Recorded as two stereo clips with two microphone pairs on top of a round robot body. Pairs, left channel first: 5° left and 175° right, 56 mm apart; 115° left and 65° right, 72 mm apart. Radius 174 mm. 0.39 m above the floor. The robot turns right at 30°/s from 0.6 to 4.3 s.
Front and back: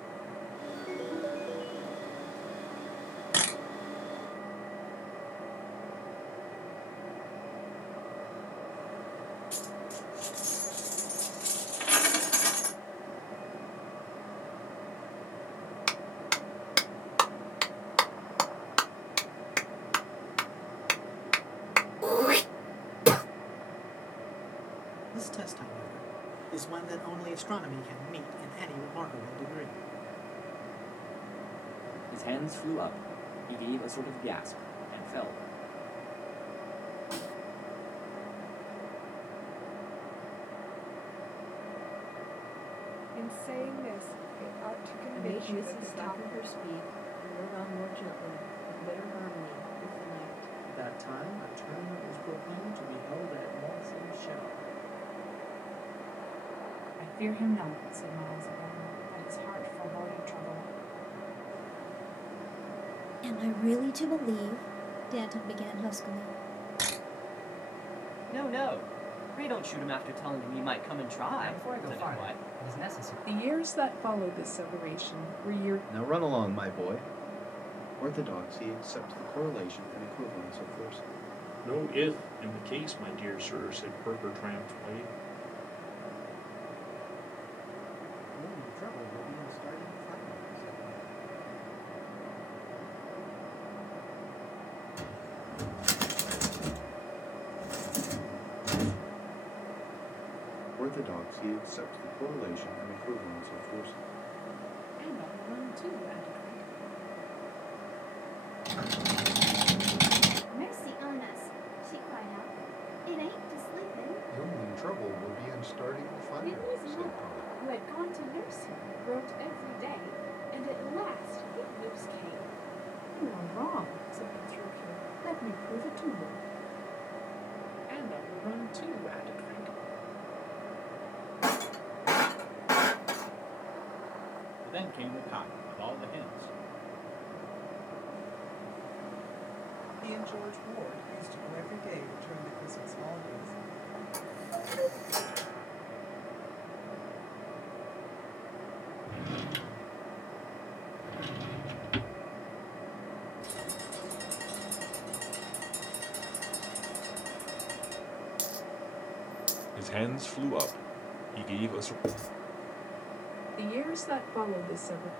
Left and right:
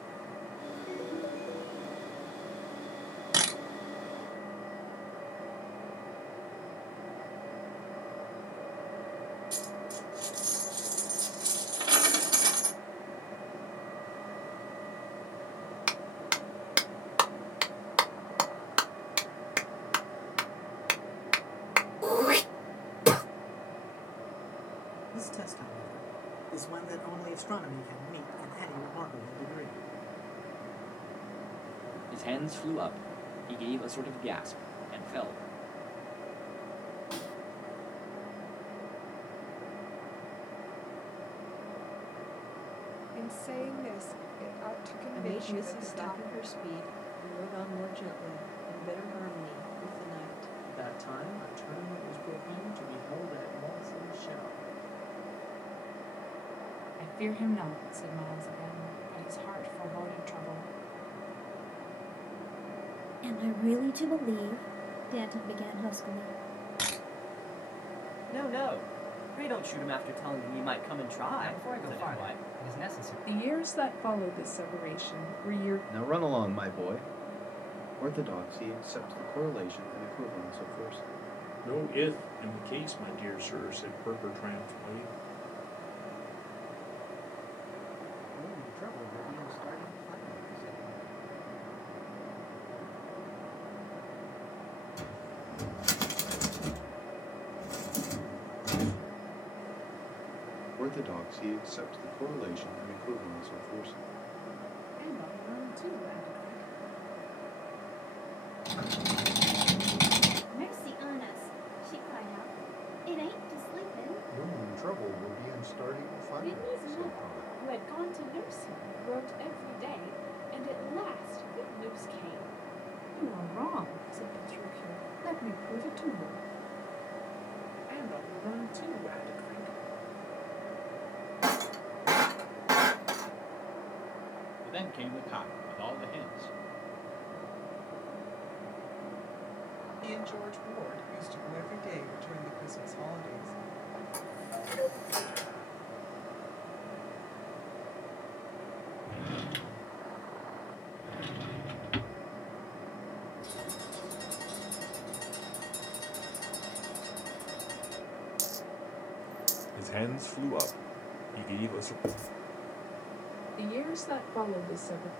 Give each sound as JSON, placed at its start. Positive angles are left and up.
{"t": 0.8, "sound": "a ringtone", "azimuth_deg": 100, "distance_m": 0.8}
{"t": 3.3, "sound": "a camera shutter", "azimuth_deg": -50, "distance_m": 1.0}
{"t": 9.5, "sound": "a dropped coin", "azimuth_deg": -65, "distance_m": 1.1}
{"t": 15.9, "sound": "a clap", "azimuth_deg": -60, "distance_m": 1.2}
{"t": 22.0, "sound": "throat clearing", "azimuth_deg": -120, "distance_m": 1.6}
{"t": 25.1, "sound": "a man speaking", "azimuth_deg": 90, "distance_m": 0.9}
{"t": 32.1, "sound": "a man speaking", "azimuth_deg": 0, "distance_m": 1.0}
{"t": 37.1, "sound": "a snare drum", "azimuth_deg": -165, "distance_m": 2.5}
{"t": 43.1, "sound": "a woman speaking", "azimuth_deg": -145, "distance_m": 0.9}
{"t": 45.1, "sound": "a woman speaking", "azimuth_deg": 25, "distance_m": 1.2}
{"t": 50.6, "sound": "a man speaking", "azimuth_deg": 160, "distance_m": 1.4}
{"t": 57.0, "sound": "a woman speaking", "azimuth_deg": -150, "distance_m": 1.7}
{"t": 63.2, "sound": "a woman speaking", "azimuth_deg": -90, "distance_m": 1.0}
{"t": 66.8, "sound": "a camera shutter", "azimuth_deg": -165, "distance_m": 1.7}
{"t": 68.3, "sound": "a man speaking", "azimuth_deg": 65, "distance_m": 1.5}
{"t": 71.4, "sound": "a man speaking", "azimuth_deg": -170, "distance_m": 2.0}
{"t": 73.3, "sound": "a woman speaking", "azimuth_deg": 175, "distance_m": 1.0}
{"t": 75.9, "sound": "a man speaking", "azimuth_deg": -115, "distance_m": 1.0}
{"t": 78.0, "sound": "a man speaking", "azimuth_deg": -60, "distance_m": 1.2}
{"t": 81.6, "sound": "a man speaking", "azimuth_deg": 155, "distance_m": 1.6}
{"t": 88.4, "sound": "a man speaking", "azimuth_deg": 40, "distance_m": 1.1}
{"t": 95.0, "sound": "a cupboard door", "azimuth_deg": 155, "distance_m": 1.8}
{"t": 100.8, "sound": "a man speaking", "azimuth_deg": -10, "distance_m": 1.2}
{"t": 105.0, "sound": "a woman speaking", "azimuth_deg": -90, "distance_m": 1.0}
{"t": 108.7, "sound": "typing on a keyboard", "azimuth_deg": 160, "distance_m": 1.6}
{"t": 110.5, "sound": "a woman speaking", "azimuth_deg": -165, "distance_m": 1.2}
{"t": 114.3, "sound": "a man speaking", "azimuth_deg": -90, "distance_m": 1.3}
{"t": 116.4, "sound": "a woman speaking", "azimuth_deg": 175, "distance_m": 2.0}
{"t": 123.1, "sound": "a woman speaking", "azimuth_deg": 0, "distance_m": 1.9}
{"t": 127.9, "sound": "a woman speaking", "azimuth_deg": -80, "distance_m": 1.7}
{"t": 131.4, "sound": "breaking glass", "azimuth_deg": -25, "distance_m": 0.6}
{"t": 134.6, "sound": "a man speaking", "azimuth_deg": -165, "distance_m": 1.0}
{"t": 140.0, "sound": "a woman speaking", "azimuth_deg": -145, "distance_m": 1.5}
{"t": 144.1, "sound": "a chime", "azimuth_deg": 180, "distance_m": 1.3}
{"t": 149.1, "sound": "a drawer", "azimuth_deg": 180, "distance_m": 1.4}
{"t": 153.4, "sound": "a bird", "azimuth_deg": 140, "distance_m": 1.1}
{"t": 158.4, "sound": "a dropped coin", "azimuth_deg": -105, "distance_m": 0.6}
{"t": 159.8, "sound": "a man speaking", "azimuth_deg": 90, "distance_m": 1.0}
{"t": 162.0, "sound": "writing", "azimuth_deg": 85, "distance_m": 1.4}
{"t": 163.6, "sound": "a woman speaking", "azimuth_deg": 155, "distance_m": 1.6}